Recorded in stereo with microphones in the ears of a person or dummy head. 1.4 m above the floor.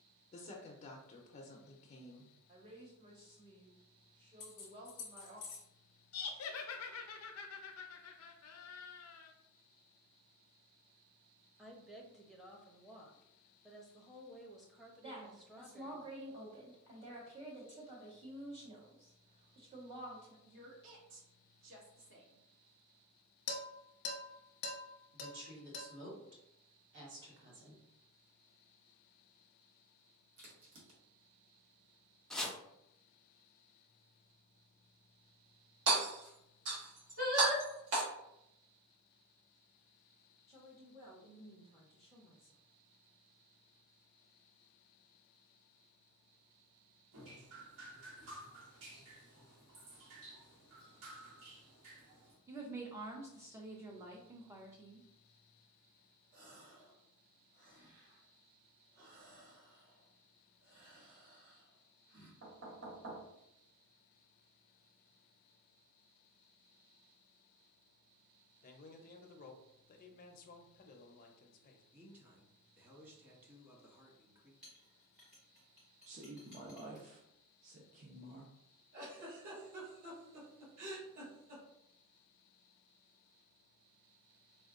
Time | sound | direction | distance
0.3 | a woman speaking | 45° left (ahead or behind) | 0.6 m
2.5 | a woman speaking | 30° right (ahead or behind) | 1.1 m
4.4 | keys jangling | 45° left (ahead or behind) | 0.6 m
6.1 | laughter | 80° left | 0.6 m
11.6 | a woman speaking | 5° left (ahead or behind) | 0.7 m
15.0 | a woman speaking | 35° right (ahead or behind) | 1.1 m
20.4 | a woman speaking | 60° right (ahead or behind) | 1.4 m
23.5 | dishes clattering | 55° left (ahead or behind) | 0.9 m
25.1 | a woman speaking | 70° right (ahead or behind) | 1.3 m
30.4 | a crack | 70° right (ahead or behind) | 1.8 m
32.3 | chopping | centre (ahead or behind) | 0.5 m
35.9 | hammering | 60° right (ahead or behind) | 1.8 m
37.2 | singing | 70° right (ahead or behind) | 1.9 m
40.5 | a woman speaking | 10° right (ahead or behind) | 0.7 m
47.1 | dripping | 75° right (ahead or behind) | 1.6 m
52.5 | a woman speaking | 15° right (ahead or behind) | 0.5 m
56.3 | a gasp | 45° right (ahead or behind) | 1.6 m
62.4 | knocking | 80° right | 1.9 m
68.6 | a man speaking | 50° left (ahead or behind) | 0.6 m
71.9 | a man speaking | 10° right (ahead or behind) | 1.1 m
74.6 | a clink | 10° right (ahead or behind) | 1.1 m
76.1 | a woman speaking | 35° right (ahead or behind) | 0.6 m
78.9 | a giggle | 45° right (ahead or behind) | 1.8 m